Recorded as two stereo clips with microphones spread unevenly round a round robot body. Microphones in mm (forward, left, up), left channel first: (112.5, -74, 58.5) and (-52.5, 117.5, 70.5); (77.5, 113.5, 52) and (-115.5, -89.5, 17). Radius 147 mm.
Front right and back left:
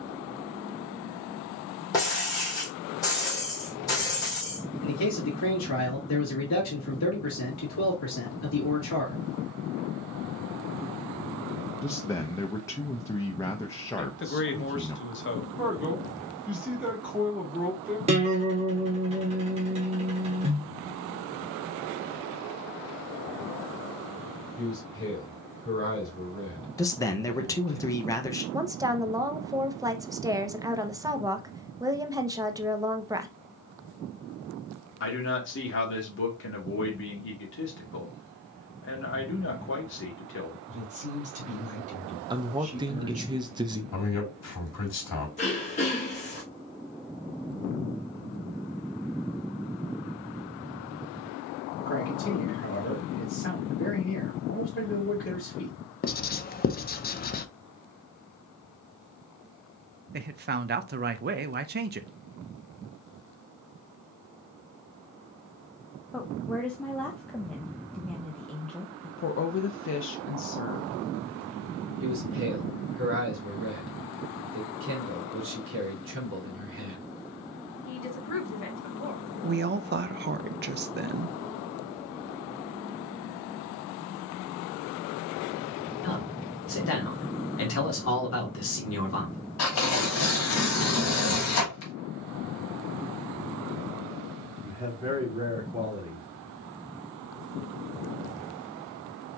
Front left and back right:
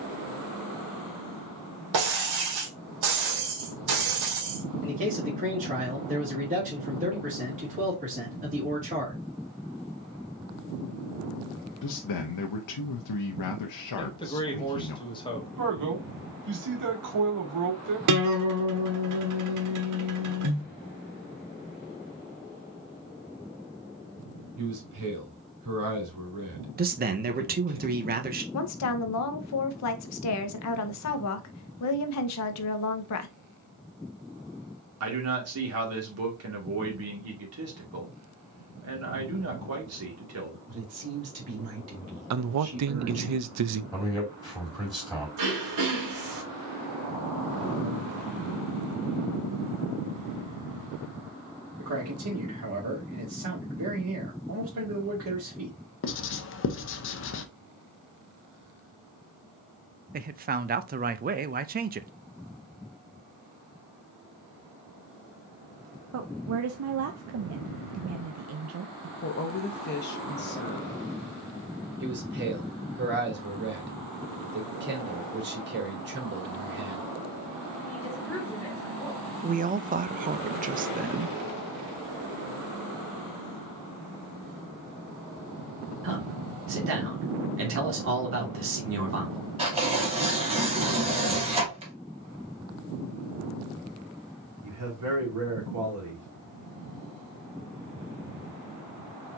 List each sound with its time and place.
1.9 s breaking glass: 130° right, 2.5 m
4.8 s a man speaking: 70° right, 2 m
11.8 s a man speaking: 30° left, 0.7 m
14.0 s a man speaking: 30° right, 1.3 m
15.6 s a man speaking: 145° right, 2 m
18.1 s a guitar: 160° right, 1.2 m
24.6 s a man speaking: 115° right, 3 m
26.8 s a man speaking: 115° right, 0.9 m
28.5 s a woman speaking: 55° left, 1.0 m
35.0 s a man speaking: 95° right, 2 m
40.7 s a woman speaking: 165° right, 2.5 m
42.3 s a man speaking: 155° right, 0.6 m
43.9 s a man speaking: 50° right, 2.5 m
45.4 s throat clearing: 115° right, 2.5 m
51.8 s a man speaking: 105° right, 2 m
56.0 s writing: straight ahead, 0.7 m
60.1 s a man speaking: straight behind, 0.5 m
66.1 s a woman speaking: 135° right, 0.6 m
69.2 s a woman speaking: 10° right, 0.6 m
72.0 s a man speaking: 175° left, 2.5 m
77.8 s a woman speaking: 35° right, 2 m
79.4 s a woman speaking: 175° left, 0.6 m
86.0 s a man speaking: 90° right, 2 m
89.6 s tearing paper: 65° right, 2.5 m
94.6 s a man speaking: 155° right, 2 m